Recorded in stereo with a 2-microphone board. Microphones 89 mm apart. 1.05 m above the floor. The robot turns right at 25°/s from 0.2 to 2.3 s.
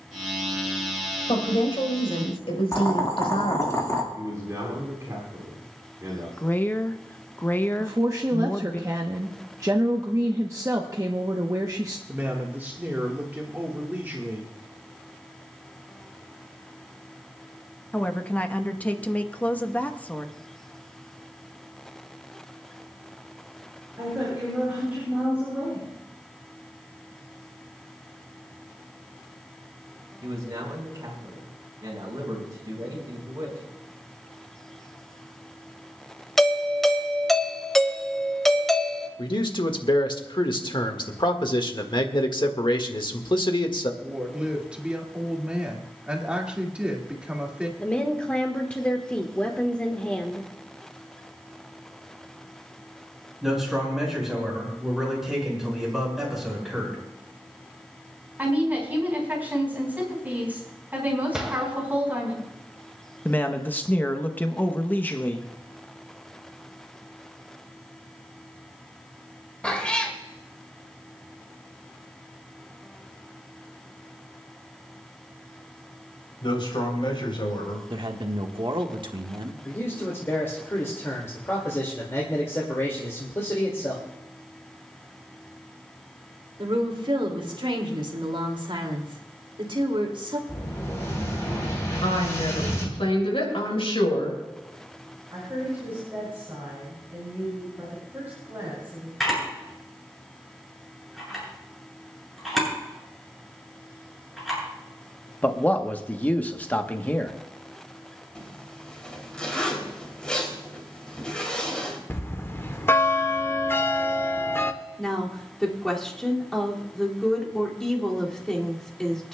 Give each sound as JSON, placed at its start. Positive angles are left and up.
{"t": 1.3, "sound": "a woman speaking", "side_deg": 65, "distance_m": 4.5}
{"t": 2.7, "sound": "boiling", "side_deg": 35, "distance_m": 1.9}
{"t": 4.2, "sound": "a man speaking", "side_deg": -35, "distance_m": 7.5}
{"t": 6.4, "sound": "a woman speaking", "side_deg": 20, "distance_m": 0.7}
{"t": 7.8, "sound": "a woman speaking", "side_deg": -35, "distance_m": 0.9}
{"t": 12.1, "sound": "a man speaking", "side_deg": -20, "distance_m": 1.5}
{"t": 17.9, "sound": "a woman speaking", "side_deg": 15, "distance_m": 1.0}
{"t": 24.0, "sound": "a woman speaking", "side_deg": -15, "distance_m": 8.5}
{"t": 30.2, "sound": "a man speaking", "side_deg": -35, "distance_m": 4.5}
{"t": 36.4, "sound": "a doorbell", "side_deg": 5, "distance_m": 1.2}
{"t": 39.2, "sound": "a man speaking", "side_deg": 60, "distance_m": 1.5}
{"t": 44.0, "sound": "a woman speaking", "side_deg": -10, "distance_m": 2.0}
{"t": 47.8, "sound": "a woman speaking", "side_deg": 15, "distance_m": 1.2}
{"t": 53.4, "sound": "a man speaking", "side_deg": -5, "distance_m": 5.5}
{"t": 58.4, "sound": "a woman speaking", "side_deg": -20, "distance_m": 4.5}
{"t": 61.3, "sound": "a gunshot", "side_deg": -5, "distance_m": 2.5}
{"t": 63.2, "sound": "a man speaking", "side_deg": 20, "distance_m": 0.8}
{"t": 69.6, "sound": "a cat meowing", "side_deg": 10, "distance_m": 2.0}
{"t": 76.4, "sound": "a man speaking", "side_deg": 65, "distance_m": 3.5}
{"t": 77.9, "sound": "a man speaking", "side_deg": -60, "distance_m": 1.3}
{"t": 79.7, "sound": "a man speaking", "side_deg": 30, "distance_m": 2.0}
{"t": 86.6, "sound": "a woman speaking", "side_deg": -65, "distance_m": 2.5}
{"t": 90.5, "sound": "an explosion", "side_deg": 35, "distance_m": 4.0}
{"t": 92.0, "sound": "a woman speaking", "side_deg": 80, "distance_m": 5.5}
{"t": 95.3, "sound": "a woman speaking", "side_deg": -20, "distance_m": 6.0}
{"t": 99.2, "sound": "a camera shutter", "side_deg": 0, "distance_m": 8.0}
{"t": 105.4, "sound": "a man speaking", "side_deg": 20, "distance_m": 1.0}
{"t": 108.3, "sound": "a zipper", "side_deg": 10, "distance_m": 3.0}
{"t": 112.1, "sound": "a bell", "side_deg": 25, "distance_m": 0.8}
{"t": 115.0, "sound": "a woman speaking", "side_deg": 5, "distance_m": 2.5}